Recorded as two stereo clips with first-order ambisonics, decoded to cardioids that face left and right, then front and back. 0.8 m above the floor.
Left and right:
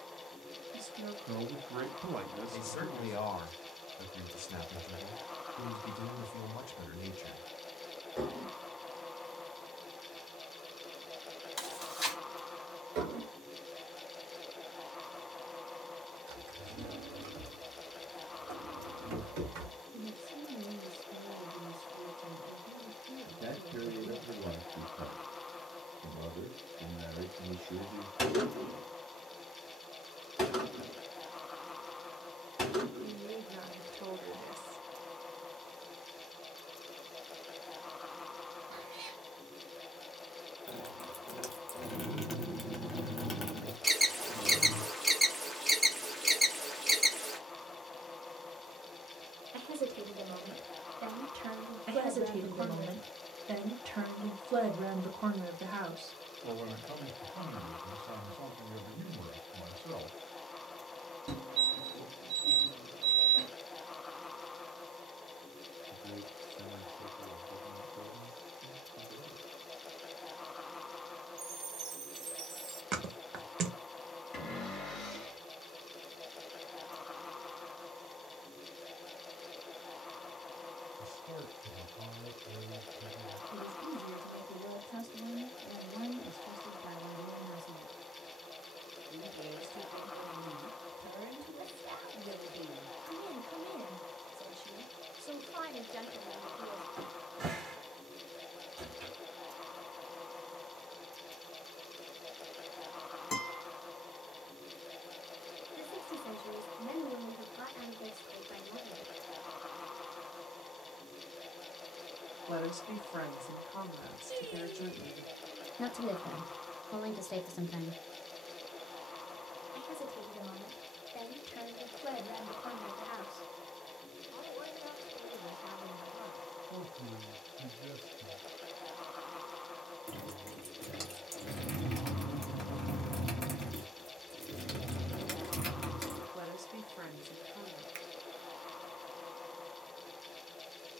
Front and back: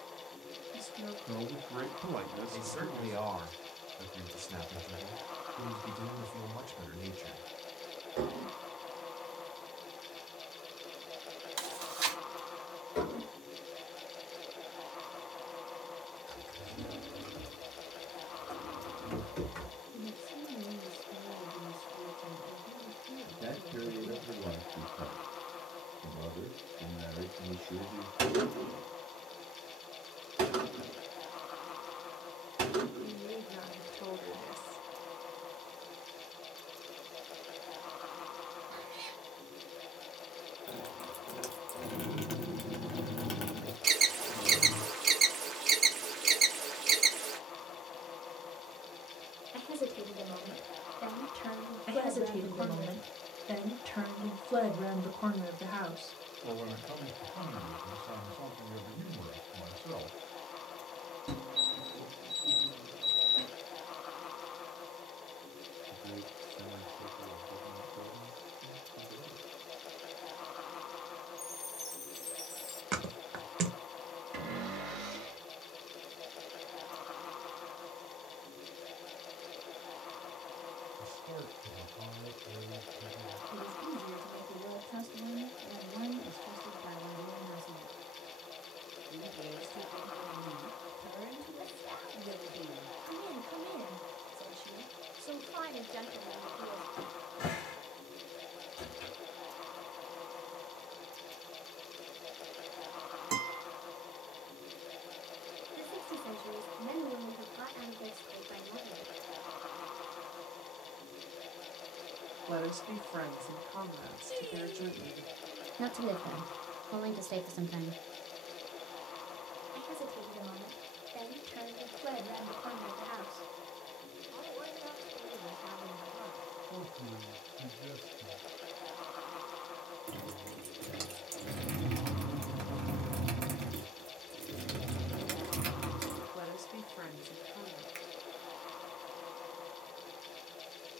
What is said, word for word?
Snap girl with great politeness. They certainly are, agreed the snapping turtle, who was beginning to feel much better natured. That period of her life was tough. Her mother, in marriage, and assured you. You need not have told her this. I hesitated a moment, then turned and fled. I hesitated a moment, then turned and fled round the corner of the house. Well, when it comes to fundraisers, I'm something of a humorist myself. Let us be friends and comrades to bear jointly. Not to live then, only to stay for some time. I hesitated a moment, then turned and fled round the corner of the house. All orthodox believers have in their heart. Okay, suggestion. Let us be friends and comrades.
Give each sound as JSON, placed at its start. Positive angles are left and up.
{"t": 0.7, "sound": "a man speaking", "azimuth_deg": -65, "distance_m": 1.1}
{"t": 2.5, "sound": "a man speaking", "azimuth_deg": 90, "distance_m": 0.7}
{"t": 8.2, "sound": "dishes clattering", "azimuth_deg": 175, "distance_m": 2.0}
{"t": 11.6, "sound": "chewing", "azimuth_deg": -175, "distance_m": 1.9}
{"t": 12.9, "sound": "dishes clattering", "azimuth_deg": -50, "distance_m": 1.6}
{"t": 16.3, "sound": "a drawer", "azimuth_deg": -80, "distance_m": 1.3}
{"t": 19.9, "sound": "a woman speaking", "azimuth_deg": -25, "distance_m": 1.0}
{"t": 23.3, "sound": "a man speaking", "azimuth_deg": -120, "distance_m": 0.7}
{"t": 28.2, "sound": "a gunshot", "azimuth_deg": 175, "distance_m": 1.9}
{"t": 33.0, "sound": "a woman speaking", "azimuth_deg": -35, "distance_m": 0.7}
{"t": 38.7, "sound": "a cat meowing", "azimuth_deg": -135, "distance_m": 0.9}
{"t": 40.7, "sound": "dripping", "azimuth_deg": 25, "distance_m": 0.9}
{"t": 43.8, "sound": "an alarm", "azimuth_deg": -175, "distance_m": 0.5}
{"t": 49.5, "sound": "a woman speaking", "azimuth_deg": -65, "distance_m": 1.3}
{"t": 51.9, "sound": "a woman speaking", "azimuth_deg": -70, "distance_m": 1.0}
{"t": 56.4, "sound": "a man speaking", "azimuth_deg": -140, "distance_m": 1.0}
{"t": 61.3, "sound": "a fire alarm", "azimuth_deg": -100, "distance_m": 1.5}
{"t": 65.9, "sound": "a man speaking", "azimuth_deg": -175, "distance_m": 1.2}
{"t": 71.4, "sound": "a chime", "azimuth_deg": -65, "distance_m": 1.5}
{"t": 72.9, "sound": "a thud", "azimuth_deg": -135, "distance_m": 0.7}
{"t": 74.3, "sound": "a cupboard door", "azimuth_deg": 150, "distance_m": 1.8}
{"t": 81.0, "sound": "a man speaking", "azimuth_deg": 180, "distance_m": 2.5}
{"t": 83.5, "sound": "a woman speaking", "azimuth_deg": 180, "distance_m": 2.5}
{"t": 89.1, "sound": "a woman speaking", "azimuth_deg": -65, "distance_m": 1.9}
{"t": 93.0, "sound": "a woman speaking", "azimuth_deg": -165, "distance_m": 0.6}
{"t": 97.0, "sound": "a cupboard door", "azimuth_deg": -20, "distance_m": 0.7}
{"t": 103.3, "sound": "a guitar", "azimuth_deg": 155, "distance_m": 1.2}
{"t": 105.8, "sound": "a woman speaking", "azimuth_deg": 175, "distance_m": 1.6}
{"t": 112.5, "sound": "a woman speaking", "azimuth_deg": 160, "distance_m": 2.0}
{"t": 114.3, "sound": "singing", "azimuth_deg": -95, "distance_m": 1.4}
{"t": 115.8, "sound": "a woman speaking", "azimuth_deg": 165, "distance_m": 0.5}
{"t": 119.8, "sound": "a woman speaking", "azimuth_deg": 140, "distance_m": 0.7}
{"t": 124.3, "sound": "a woman speaking", "azimuth_deg": 100, "distance_m": 0.6}
{"t": 126.7, "sound": "a man speaking", "azimuth_deg": 180, "distance_m": 2.5}
{"t": 130.1, "sound": "dripping", "azimuth_deg": -175, "distance_m": 1.4}
{"t": 136.3, "sound": "a woman speaking", "azimuth_deg": -15, "distance_m": 0.8}
{"t": 137.9, "sound": "a finger snap", "azimuth_deg": -100, "distance_m": 0.6}